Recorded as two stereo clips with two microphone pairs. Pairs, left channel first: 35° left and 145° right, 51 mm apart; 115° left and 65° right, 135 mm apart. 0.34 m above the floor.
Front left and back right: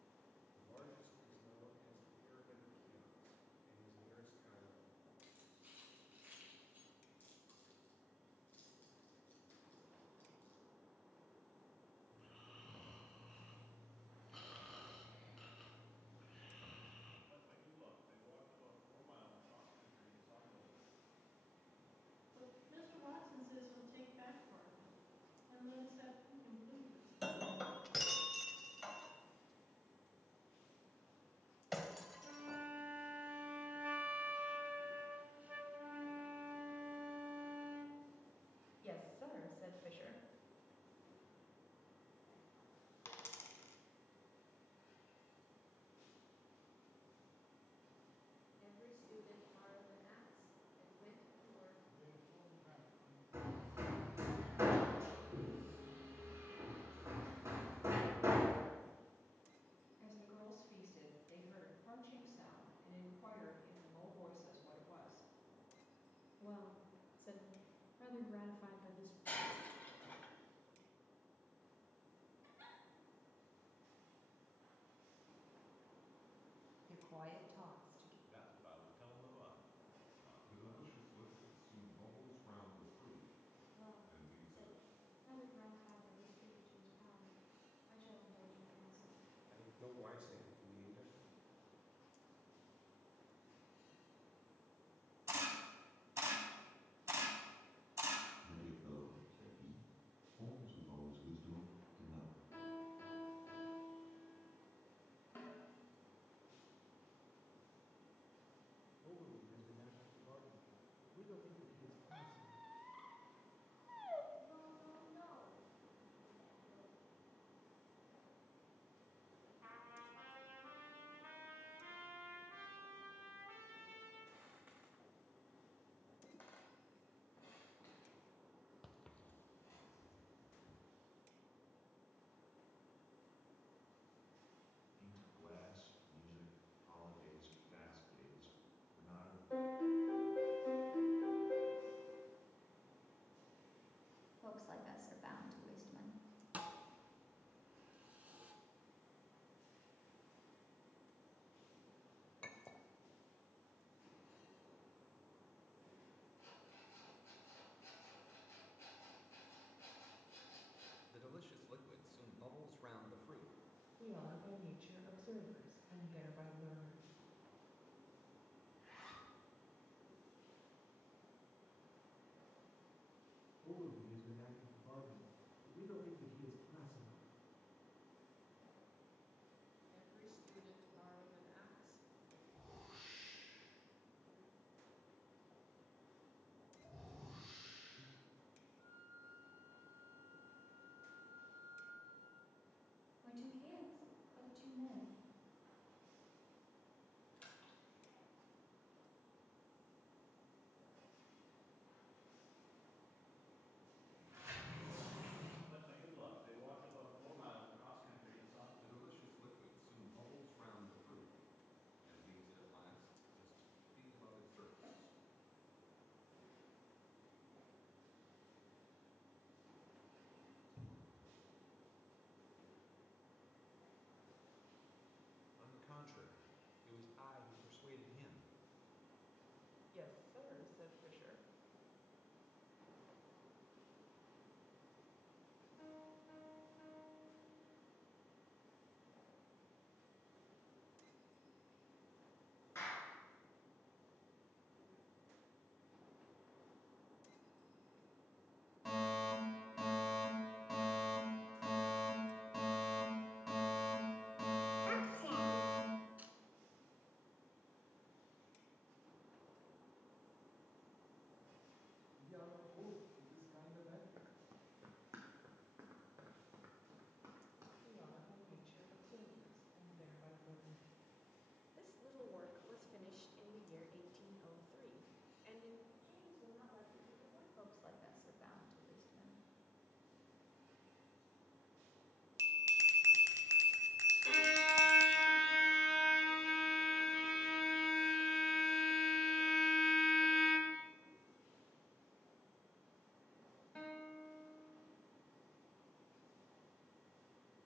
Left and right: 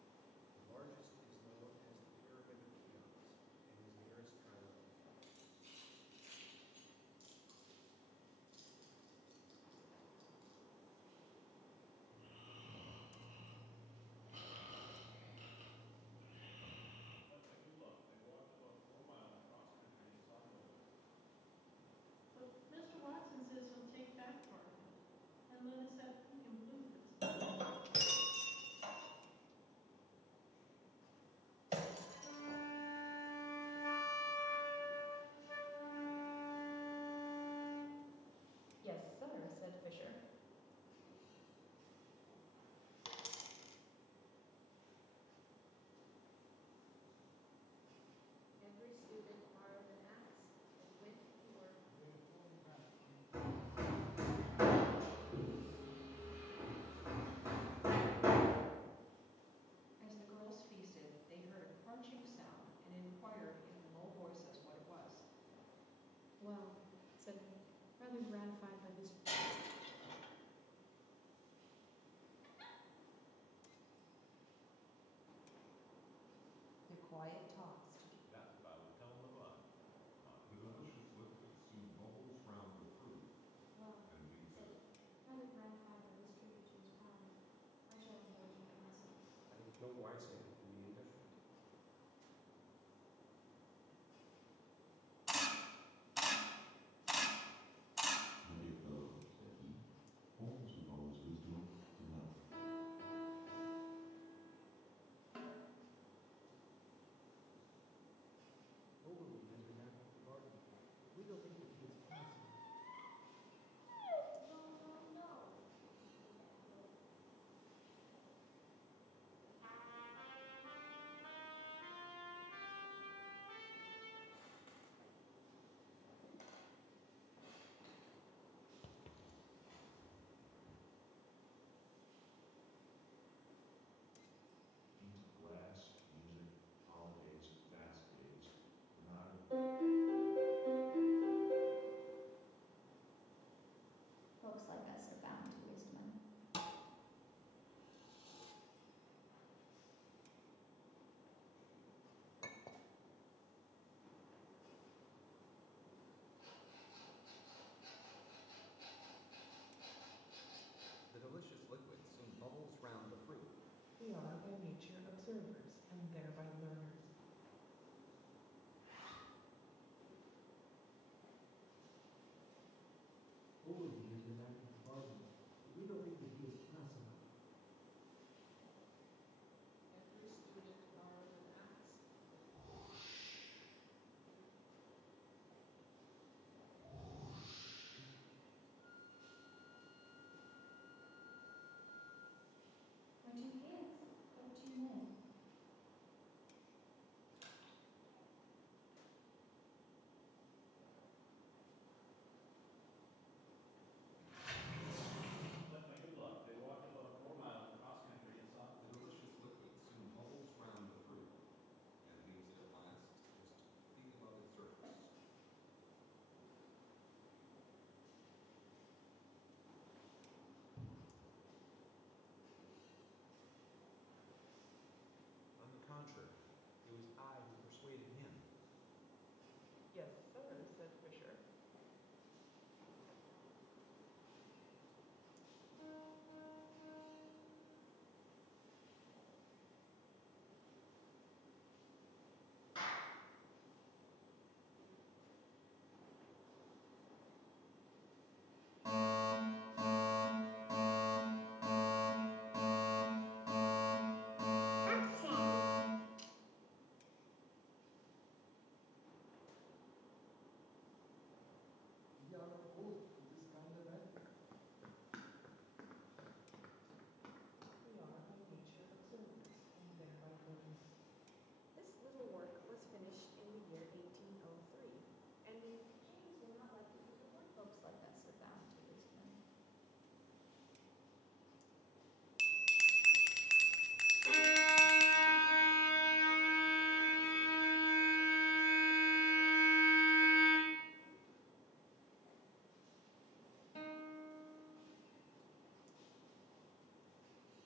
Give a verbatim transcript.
The largest is known as the Pyramid of Cheops and is nearest Cairo. Mister Watson says he'll take back part of it and let us have pink and blue first. Yes, sir, said Fisher. Every student borrowed an axe and went to work. As the girls feasted, they heard a crunching sound and inquired in low voices what it was. Well, said Nick, rather gratified by this. The quiet talks. That's about to tell them about. The delicious liquid soon bubbles round the fruit. Well, and said rather gratified by this tribute to his power. I shall indulge in it myself. I don't know why it's anything to me either. My dear fellow, said he, Holmes was always wisdom enough. Ogilvy has been out of the garden. We don't think that he is passing. No, no, no. Glass, music, holidays, fast days, not a... Folks like us are bound to waste money. The delicious liquid soon bubbles round the fruit. We are by nature observers, and thereby learners. Ogilvy has been acting the garden. We don't think that he is class enough. Every student borrowed an axe. Or two hands, like two men. But by good luck, they walked about four miles across country and saw the delicious liquid soon bubbles round the fruit and leaves it at last just feet above its surface. On the contrary, it was I who persuaded him. Yes, sir, said Fisher. We are opposed to this kind of ethic. We are by nature observers, and thereby learners. This little work was finished in the year eighteen oh three, and in James will not let you do what folks like us are bound to waste money.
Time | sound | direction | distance
0.6 | a man speaking | 10° left | 1.9 m
5.2 | keys jangling | 90° right | 1.9 m
7.2 | chewing | 15° right | 1.9 m
12.1 | snoring | 45° right | 1.6 m
17.3 | a man speaking | 150° left | 2 m
22.4 | a woman speaking | 135° right | 2.5 m
27.2 | breaking glass | 55° right | 0.8 m
32.2 | a flute | 175° left | 0.5 m
38.8 | a woman speaking | 75° left | 1.6 m
43.0 | a dropped coin | 70° left | 0.7 m
48.6 | a woman speaking | 5° left | 1.2 m
51.9 | a man speaking | 160° left | 1.8 m
53.3 | hammering | 130° right | 3 m
60.0 | a woman speaking | 30° left | 2.5 m
66.4 | a woman speaking | 15° left | 1.3 m
69.2 | breaking glass | 85° left | 0.8 m
72.4 | a giggle | 165° right | 2 m
76.9 | a woman speaking | 170° left | 1.8 m
78.3 | a man speaking | 165° left | 1.5 m
80.5 | a man speaking | 50° left | 3.5 m
83.7 | a woman speaking | 15° right | 1.6 m
89.5 | a man speaking | 105° right | 1.0 m
95.3 | a camera shutter | 155° right | 1.0 m
98.4 | a man speaking | 100° right | 4 m
102.5 | a piano | 45° left | 3.5 m
105.3 | a snare drum | 15° left | 1.8 m
109.0 | a man speaking | 5° left | 1.1 m
112.1 | a squeak | 130° left | 0.7 m
114.4 | a woman speaking | 70° left | 4 m
119.6 | a trumpet | 105° right | 1.6 m
124.3 | footsteps | 170° left | 2 m
128.8 | footsteps | 130° left | 0.6 m
135.0 | a man speaking | 35° right | 2.5 m
139.5 | a piano | 25° right | 2.5 m
144.4 | a woman speaking | 120° left | 1.8 m
146.5 | a thud | 160° left | 0.7 m
152.4 | a clink | 85° left | 0.6 m
156.4 | an alarm clock | 60° left | 3.5 m
161.1 | a man speaking | 130° left | 0.9 m
164.0 | a woman speaking | 145° right | 1.2 m
168.7 | a zipper | 40° right | 2 m
173.6 | a man speaking | 65° left | 3.5 m
179.9 | a woman speaking | 145° left | 1.4 m
182.5 | a whoosh | 50° right | 2.5 m
188.8 | a flute | 75° left | 3.5 m
193.2 | a woman speaking | 55° right | 2.0 m
197.4 | a splash | 25° right | 2 m
204.2 | a sliding door | 150° right | 3.5 m
205.7 | a man speaking | 85° right | 3 m
208.8 | a man speaking | 85° left | 2.5 m
214.8 | a snare drum | 120° right | 3 m
220.8 | a cupboard door | 110° right | 0.9 m
225.6 | a man speaking | 110° left | 0.8 m
229.9 | a woman speaking | straight behind | 1.0 m
235.8 | a piano | 70° left | 3.5 m
242.8 | a clap | 65° left | 3 m
248.8 | a fire alarm | 60° right | 1.9 m
254.9 | a child speaking | 5° left | 1.0 m
256.2 | a camera shutter | 90° right | 0.6 m
262.2 | a man speaking | 110° right | 2 m
264.2 | running footsteps | 135° right | 1.1 m
267.8 | a woman speaking | 30° right | 1.5 m
271.8 | a woman speaking | 35° right | 0.9 m
275.9 | a woman speaking | 135° right | 1.5 m
277.6 | a woman speaking | 85° left | 1.1 m
282.4 | a bell | 150° right | 0.5 m
284.2 | a violin | 130° left | 1.0 m
293.8 | a guitar | 100° left | 1.3 m